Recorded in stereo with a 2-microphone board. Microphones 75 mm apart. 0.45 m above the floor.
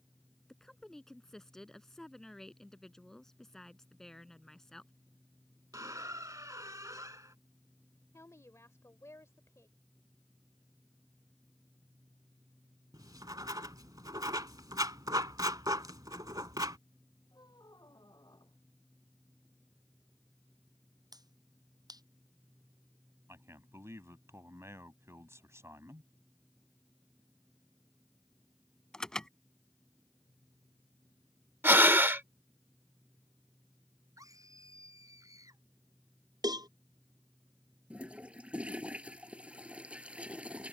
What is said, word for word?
The company consisted of seven or eight individuals besides the Baron and myself. Tell me, you rascal, where is the pig? I can't believe that Tolomeo killed Sir Simon.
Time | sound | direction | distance
0.5 | a woman speaking | 5° left (ahead or behind) | ?
5.7 | a squeak | 55° right (ahead or behind) | ?
8.1 | a woman speaking | 45° left (ahead or behind) | ?
12.9 | writing | 65° right (ahead or behind) | ?
17.3 | a squeak | 70° left (ahead or behind) | ?
21.1 | a finger snap | 70° right (ahead or behind) | ?
23.3 | a man speaking | 40° right (ahead or behind) | ?
28.9 | an alarm | 10° left (ahead or behind) | ?
31.6 | breathing | 30° right (ahead or behind) | ?
34.2 | a scream | 50° right (ahead or behind) | ?
36.4 | a cowbell | 70° right (ahead or behind) | ?
37.9 | a toilet flushing | 20° right (ahead or behind) | ?